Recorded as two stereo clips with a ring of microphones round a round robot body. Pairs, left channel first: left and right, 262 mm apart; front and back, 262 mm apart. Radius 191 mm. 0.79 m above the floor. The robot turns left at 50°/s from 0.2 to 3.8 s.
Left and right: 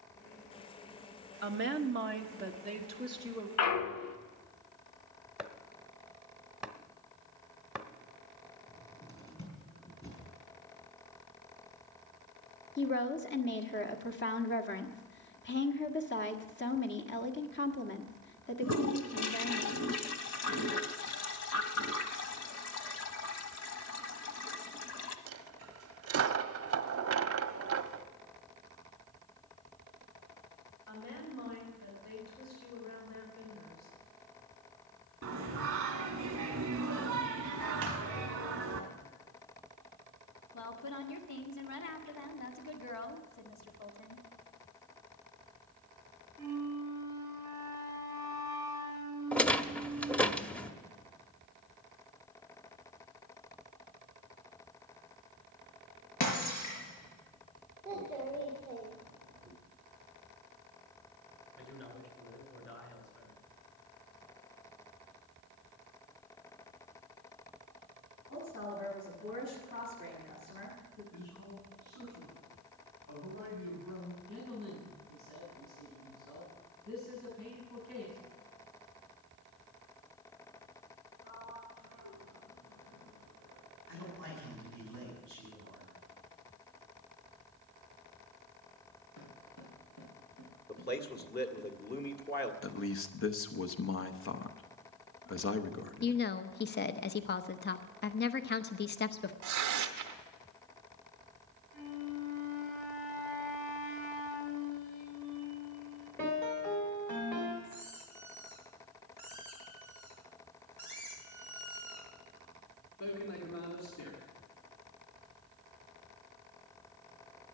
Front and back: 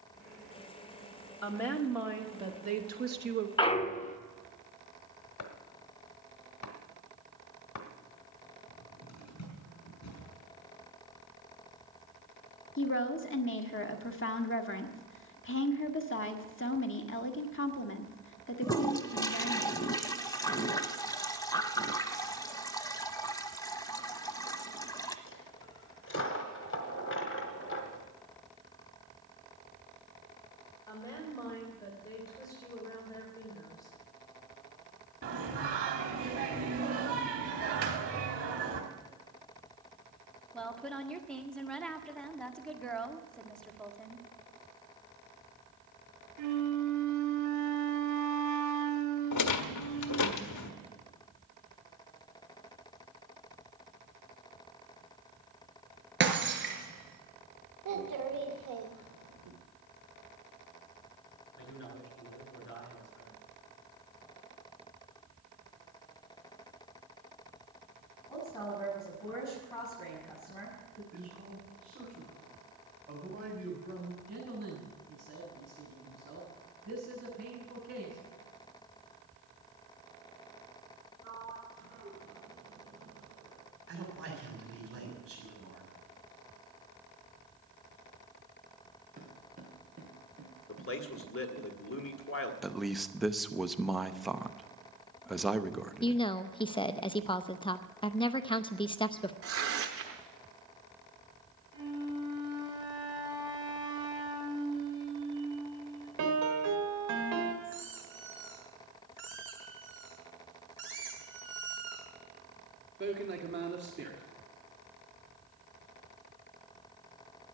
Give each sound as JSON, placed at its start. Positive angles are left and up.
{"t": 1.4, "sound": "a woman speaking", "azimuth_deg": -70, "distance_m": 1.2}
{"t": 3.6, "sound": "a clunk", "azimuth_deg": 75, "distance_m": 1.0}
{"t": 5.4, "sound": "chopping", "azimuth_deg": -5, "distance_m": 1.1}
{"t": 8.7, "sound": "a cupboard door", "azimuth_deg": 20, "distance_m": 5.5}
{"t": 12.8, "sound": "a woman speaking", "azimuth_deg": 40, "distance_m": 1.5}
{"t": 18.6, "sound": "a toilet flushing", "azimuth_deg": 75, "distance_m": 1.2}
{"t": 25.3, "sound": "a dropped coin", "azimuth_deg": -60, "distance_m": 0.7}
{"t": 30.9, "sound": "a woman speaking", "azimuth_deg": 75, "distance_m": 4.0}
{"t": 35.2, "sound": "singing", "azimuth_deg": -135, "distance_m": 1.6}
{"t": 37.8, "sound": "a thud", "azimuth_deg": -145, "distance_m": 1.9}
{"t": 40.5, "sound": "a woman speaking", "azimuth_deg": 85, "distance_m": 1.6}
{"t": 46.4, "sound": "a flute", "azimuth_deg": 170, "distance_m": 1.4}
{"t": 49.3, "sound": "a rattle", "azimuth_deg": 5, "distance_m": 1.0}
{"t": 56.2, "sound": "breaking glass", "azimuth_deg": 135, "distance_m": 4.0}
{"t": 57.9, "sound": "a child speaking", "azimuth_deg": -170, "distance_m": 1.5}
{"t": 61.6, "sound": "a man speaking", "azimuth_deg": 45, "distance_m": 8.0}
{"t": 68.3, "sound": "a woman speaking", "azimuth_deg": 75, "distance_m": 8.0}
{"t": 71.1, "sound": "a man speaking", "azimuth_deg": 125, "distance_m": 6.0}
{"t": 74.3, "sound": "a man speaking", "azimuth_deg": 130, "distance_m": 7.5}
{"t": 81.2, "sound": "a sliding door", "azimuth_deg": 145, "distance_m": 6.0}
{"t": 83.9, "sound": "a man speaking", "azimuth_deg": 145, "distance_m": 6.5}
{"t": 89.2, "sound": "footsteps", "azimuth_deg": 120, "distance_m": 6.5}
{"t": 90.7, "sound": "a man speaking", "azimuth_deg": 35, "distance_m": 2.0}
{"t": 92.6, "sound": "a man speaking", "azimuth_deg": 90, "distance_m": 0.9}
{"t": 96.0, "sound": "a woman speaking", "azimuth_deg": 65, "distance_m": 0.7}
{"t": 99.4, "sound": "tearing paper", "azimuth_deg": -125, "distance_m": 0.6}
{"t": 101.7, "sound": "a flute", "azimuth_deg": 105, "distance_m": 5.5}
{"t": 106.2, "sound": "a piano", "azimuth_deg": 175, "distance_m": 2.5}
{"t": 107.6, "sound": "a squeak", "azimuth_deg": 140, "distance_m": 7.5}
{"t": 113.0, "sound": "a man speaking", "azimuth_deg": 135, "distance_m": 1.8}